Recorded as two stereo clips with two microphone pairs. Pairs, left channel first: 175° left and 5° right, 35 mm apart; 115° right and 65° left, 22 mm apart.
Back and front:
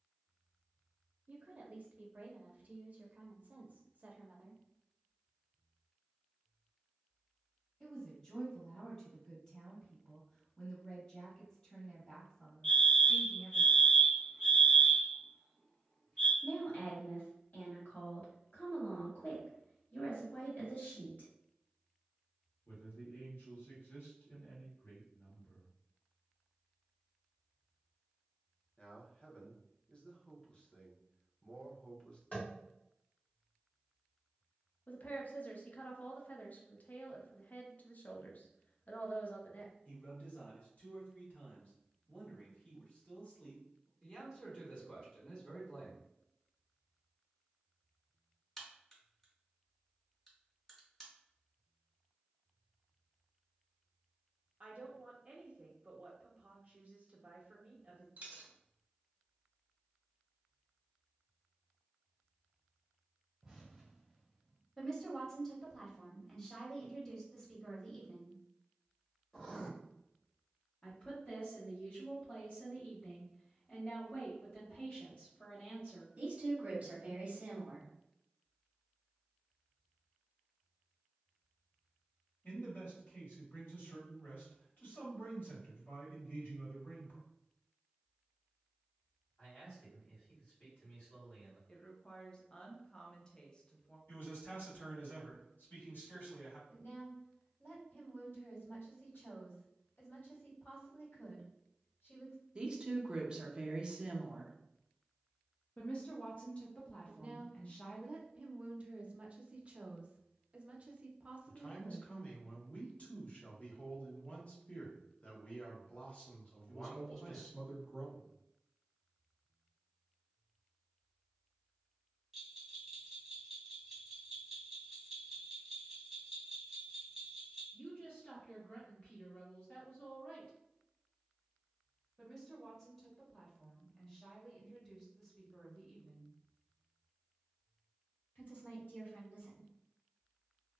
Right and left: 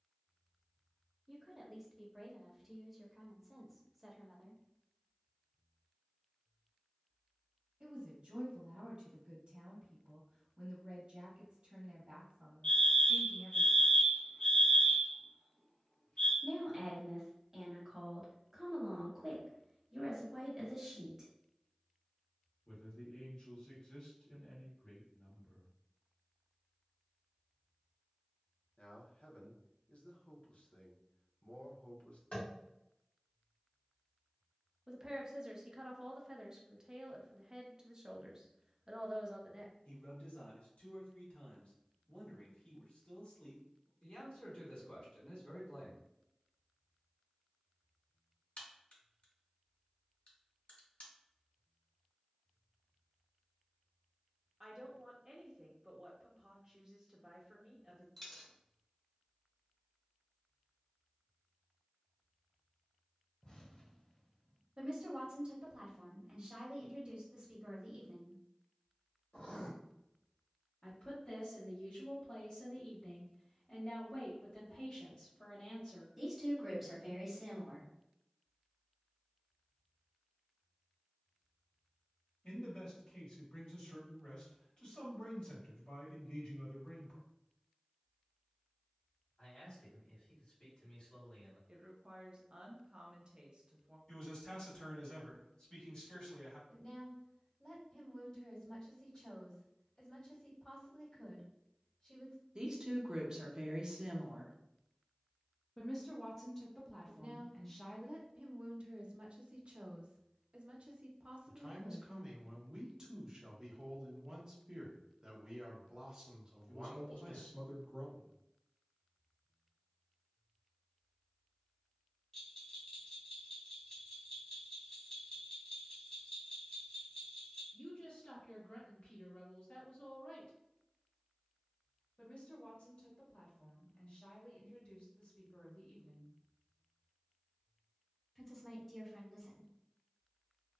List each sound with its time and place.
1.3 s a woman speaking: 20° right, 0.6 m
7.8 s a woman speaking: 115° left, 1.2 m
12.6 s a fire alarm: 130° right, 1.6 m
16.4 s a woman speaking: 145° left, 1.1 m
22.6 s a man speaking: 160° right, 1.3 m
28.8 s a man speaking: 130° right, 0.6 m
32.3 s tapping: 140° right, 1.5 m
34.9 s a woman speaking: 130° left, 0.5 m
39.9 s a man speaking: 140° right, 1.0 m
44.0 s a man speaking: 140° right, 1.3 m
48.6 s a crack: 115° right, 1.7 m
54.6 s a woman speaking: 25° left, 0.7 m
58.2 s a dropped coin: 30° right, 0.5 m
63.4 s an explosion: 85° right, 0.9 m
64.8 s a woman speaking: 100° left, 1.0 m
69.3 s writing: 125° right, 1.2 m
70.8 s a woman speaking: 145° right, 0.9 m
76.2 s a woman speaking: 10° right, 0.8 m
82.4 s a man speaking: 160° right, 1.7 m
89.4 s a man speaking: 155° right, 1.7 m
91.7 s a woman speaking: 110° left, 0.5 m
94.1 s a man speaking: 165° right, 1.8 m
96.7 s a woman speaking: 160° right, 1.6 m
102.5 s a woman speaking: 40° left, 0.5 m
105.8 s a woman speaking: 175° right, 0.5 m
107.1 s a woman speaking: 45° left, 0.5 m
111.5 s a man speaking: 130° left, 0.8 m
116.7 s a man speaking: 110° right, 1.5 m
122.3 s a bell: 95° right, 1.0 m
127.7 s a woman speaking: 145° right, 1.3 m
132.2 s a woman speaking: 115° right, 1.0 m
138.3 s a woman speaking: 170° left, 0.9 m